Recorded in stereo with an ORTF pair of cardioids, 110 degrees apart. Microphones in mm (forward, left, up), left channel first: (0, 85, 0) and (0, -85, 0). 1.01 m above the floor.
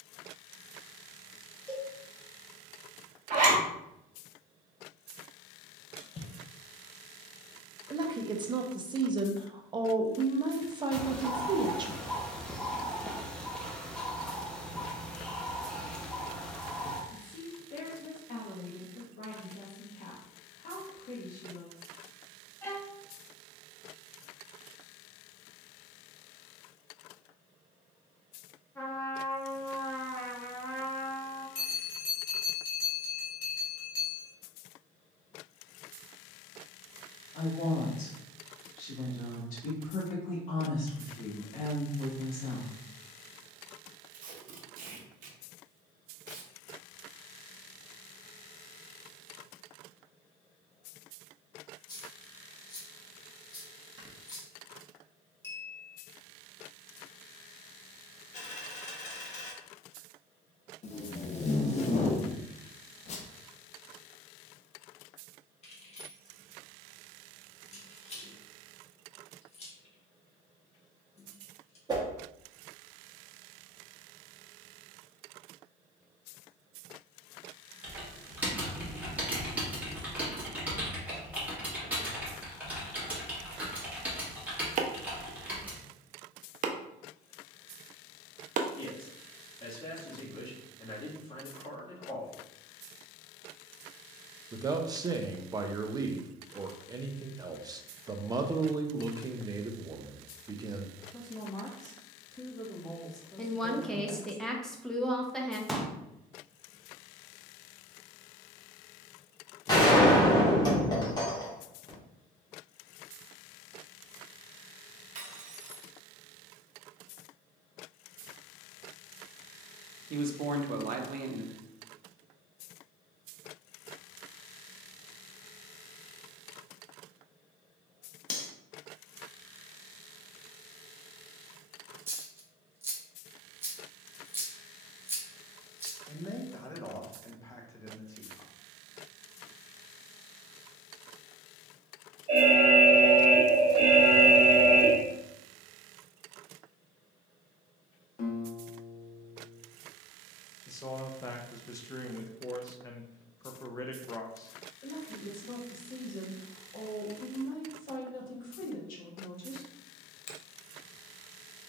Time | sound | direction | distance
1.7 | a cowbell | 5° left | 1.2 m
3.3 | a zipper | 50° right | 1.8 m
6.0 | a splash | 35° left | 0.6 m
7.9 | a woman speaking | 30° right | 0.7 m
10.9 | a bird | 5° left | 0.7 m
17.1 | a woman speaking | 50° left | 1.0 m
22.6 | a violin | 15° left | 0.6 m
28.8 | a trumpet | 15° left | 1.8 m
31.6 | a bell | 65° left | 1.3 m
37.3 | a woman speaking | 55° left | 1.6 m
44.1 | tape being pulled | 55° right | 0.8 m
51.9 | a dropped coin | 25° left | 2.0 m
54.0 | snoring | 25° right | 1.2 m
55.4 | a clink | 15° left | 0.9 m
58.3 | a dropped coin | 45° left | 1.2 m
60.8 | tape being pulled | 40° left | 0.7 m
65.6 | keys jangling | 35° left | 1.4 m
71.9 | a whoosh | 25° right | 1.2 m
77.8 | typing on a keyboard | 10° right | 1.7 m
84.8 | chopping | 55° right | 0.5 m
88.8 | a man speaking | 30° left | 1.7 m
94.5 | a man speaking | 25° right | 0.6 m
101.1 | a woman speaking | 20° left | 1.3 m
103.4 | a woman speaking | straight ahead | 0.9 m
105.7 | a pop | straight ahead | 0.7 m
109.7 | a gunshot | 25° left | 1.7 m
115.2 | cutlery clinking | 50° right | 1.1 m
120.1 | a man speaking | 60° right | 0.8 m
128.3 | cutlery clinking | 50° left | 0.8 m
132.1 | a dropped coin | 15° right | 0.9 m
136.1 | a man speaking | 15° left | 0.9 m
142.3 | an alarm | 45° right | 1.6 m
148.2 | a guitar | 55° left | 0.9 m
150.7 | a man speaking | 20° left | 0.6 m
154.8 | a woman speaking | 55° left | 1.5 m
160.3 | a finger snap | 45° left | 0.6 m